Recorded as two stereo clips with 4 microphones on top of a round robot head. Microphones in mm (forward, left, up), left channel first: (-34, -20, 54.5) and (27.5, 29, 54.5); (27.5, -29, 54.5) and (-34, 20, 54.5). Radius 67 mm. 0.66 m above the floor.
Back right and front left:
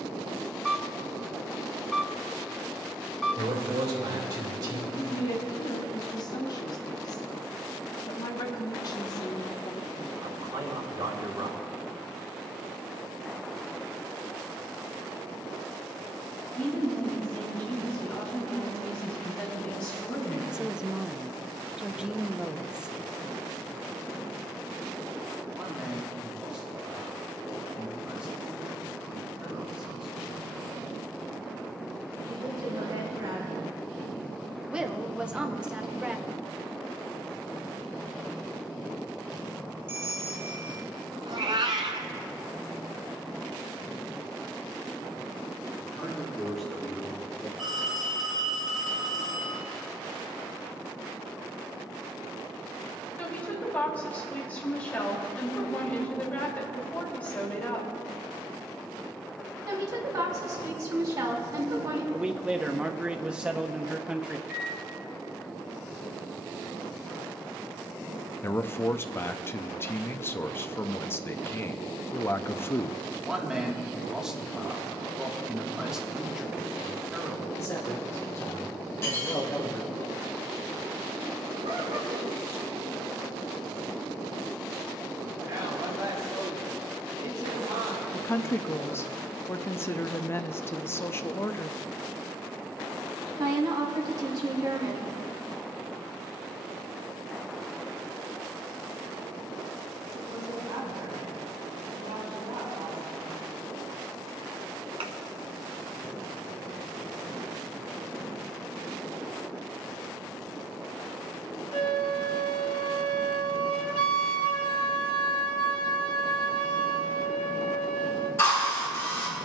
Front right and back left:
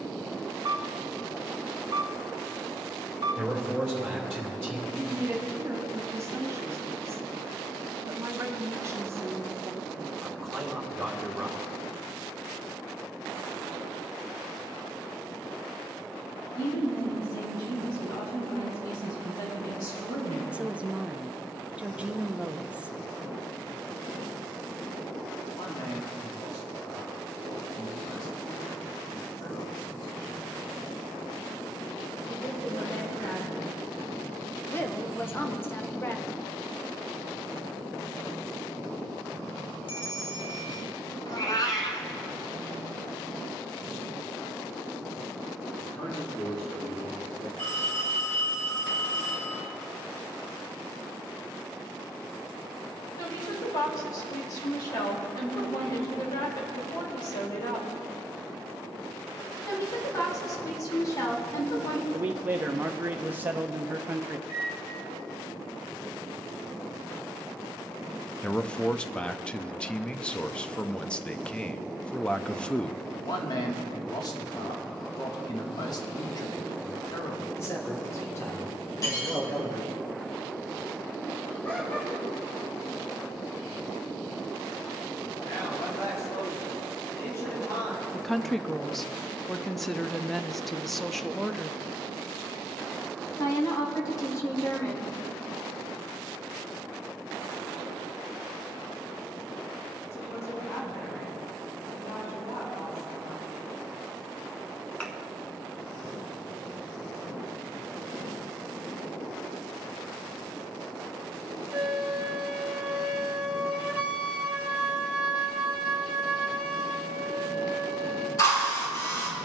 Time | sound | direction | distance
0.7 | a camera shutter | 130° left | 0.9 m
3.4 | a man speaking | 50° left | 3 m
5.0 | a woman speaking | 165° right | 1.4 m
10.2 | a man speaking | 45° left | 2.0 m
16.6 | a woman speaking | 70° right | 5 m
20.5 | a woman speaking | 100° left | 0.6 m
25.5 | a man speaking | 30° right | 2 m
32.2 | a woman speaking | 5° left | 4.5 m
34.7 | a woman speaking | 20° right | 1.1 m
39.9 | a bell | 25° right | 1.1 m
41.2 | a cat meowing | 5° left | 0.7 m
45.8 | a man speaking | 50° right | 2.5 m
47.6 | a phone ringing | 50° right | 5 m
53.2 | a woman speaking | 75° right | 3 m
59.7 | a woman speaking | 5° left | 3 m
62.1 | a man speaking | 100° left | 0.6 m
64.5 | a microwave | 25° right | 2.5 m
68.4 | a man speaking | 105° right | 0.6 m
73.2 | a man speaking | 40° right | 1.8 m
77.5 | a man speaking | 90° right | 3 m
79.0 | dishes clattering | 85° right | 2.5 m
81.5 | laughter | 30° left | 3 m
85.4 | a man speaking | 10° left | 3.5 m
88.1 | a woman speaking | 125° right | 0.6 m
93.4 | a woman speaking | 10° left | 1.8 m
100.1 | a woman speaking | 15° left | 4.5 m
105.0 | a thud | 40° left | 1.3 m
111.7 | a flute | 145° right | 1.8 m
118.4 | a drill | 80° right | 4.5 m